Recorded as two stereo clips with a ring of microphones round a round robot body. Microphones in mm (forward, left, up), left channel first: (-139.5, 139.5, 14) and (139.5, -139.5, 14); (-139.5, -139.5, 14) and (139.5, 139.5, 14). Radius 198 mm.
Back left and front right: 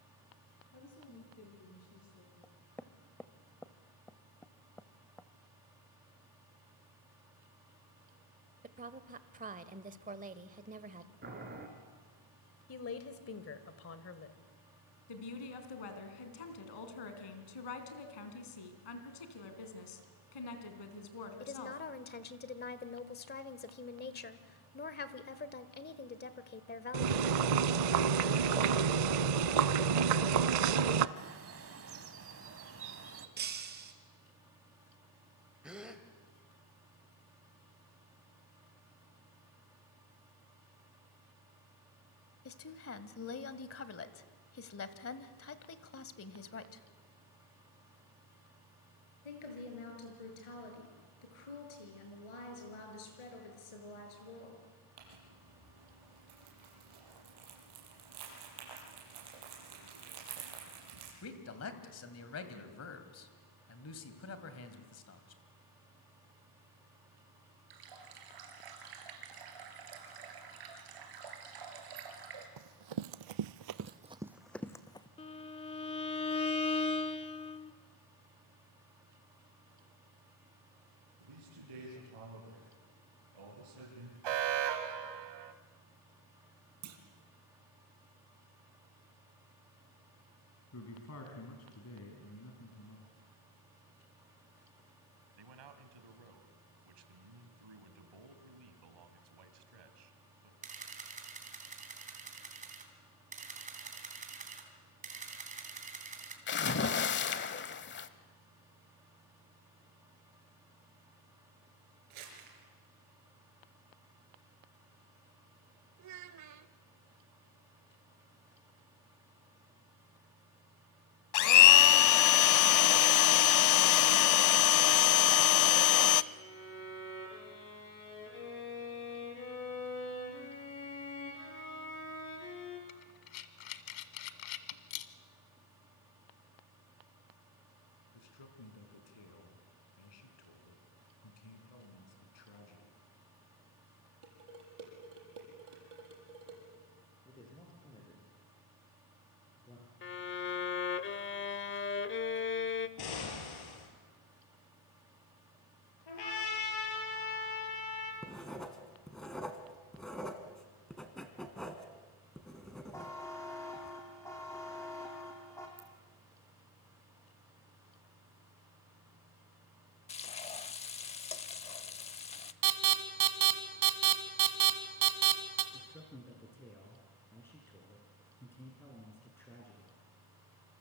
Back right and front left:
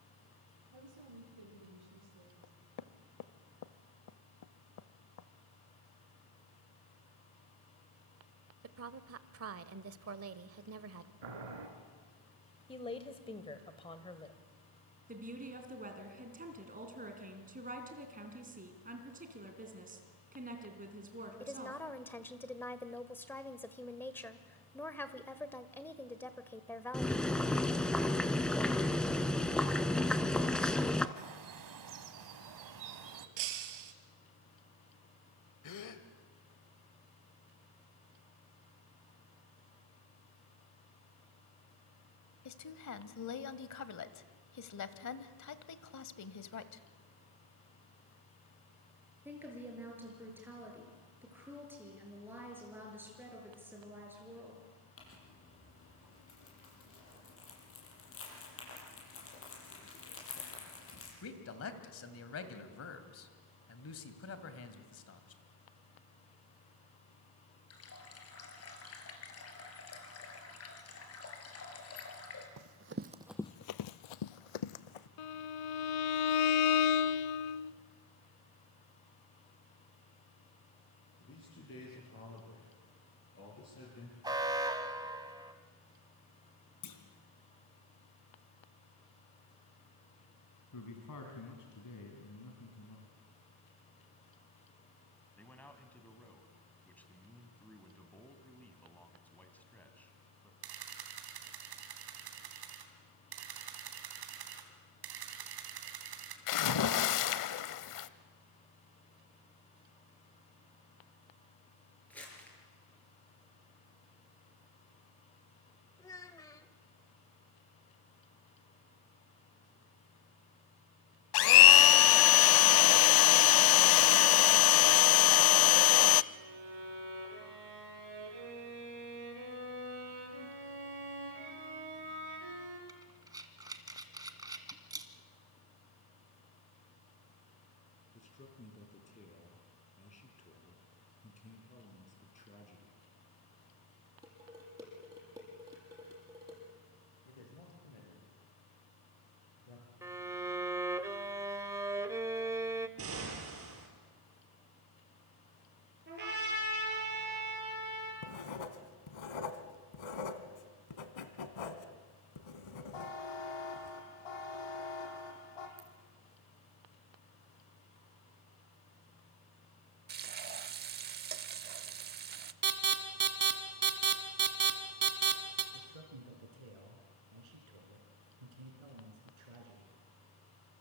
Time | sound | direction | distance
0.7 | a woman speaking | 80° left | 9.5 m
2.4 | knocking | 140° right | 0.8 m
8.6 | a woman speaking | 15° left | 1.1 m
11.2 | boiling | 20° left | 3.5 m
12.7 | a woman speaking | 155° left | 1.6 m
15.1 | a woman speaking | 115° left | 3.5 m
21.4 | a woman speaking | 150° left | 1.2 m
26.9 | boiling | 45° right | 0.9 m
31.2 | a bird | 10° left | 1.8 m
33.4 | breaking glass | 20° left | 2 m
35.6 | a gasp | 130° right | 1.7 m
42.5 | a woman speaking | 175° right | 1.4 m
49.2 | a woman speaking | 130° left | 6.5 m
55.0 | crumpling | 75° right | 7 m
61.2 | a man speaking | straight behind | 2.5 m
67.7 | a running tap | 80° right | 3.5 m
72.6 | running footsteps | 5° right | 1.0 m
75.2 | a violin | 150° right | 0.8 m
81.2 | a man speaking | 75° right | 6.5 m
84.2 | an alarm | 35° right | 1.4 m
86.8 | a clunk | 95° right | 3 m
90.7 | a man speaking | 175° right | 3.5 m
95.3 | a man speaking | 50° right | 2.5 m
100.6 | a camera shutter | 25° left | 3 m
106.5 | a splash | 165° right | 1.1 m
112.1 | crumpling | 50° right | 7 m
116.0 | a child speaking | 60° right | 0.8 m
121.3 | a blender | 175° right | 0.6 m
126.3 | a violin | 75° left | 8 m
132.9 | breathing | 125° left | 1.4 m
138.1 | a man speaking | 155° left | 4.5 m
144.2 | dishes clattering | 35° right | 6.5 m
147.2 | a man speaking | 145° right | 6 m
150.0 | a violin | 120° left | 0.8 m
153.0 | an explosion | 100° left | 4 m
156.1 | a trumpet | 110° left | 7.5 m
158.2 | writing | 135° right | 2.0 m
162.9 | a buzzer | 140° right | 4.5 m
165.8 | a ringtone | 20° left | 4.5 m
170.1 | frying | 80° left | 0.7 m
172.6 | an alarm | 20° right | 2 m
175.7 | a man speaking | 50° left | 4 m